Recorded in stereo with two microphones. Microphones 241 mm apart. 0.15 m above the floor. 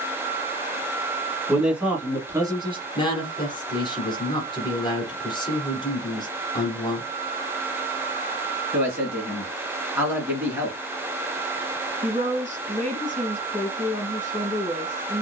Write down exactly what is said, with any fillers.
when they thought him the pleasantest. Manifestly she was not to be allowed to pursue her duties unwatched. So I said to him, Allah give thee help. He rose, laid his hands playfully on her slender waist, and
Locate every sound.
1.5 s a man speaking: centre (ahead or behind), 1.4 m; by 2.9 s 20° right (ahead or behind), 1.3 m
3.0 s a woman speaking: 20° left (ahead or behind), 1.2 m
8.7 s a man speaking: 10° right (ahead or behind), 1.7 m
12.0 s a woman speaking: 30° right (ahead or behind), 1.4 m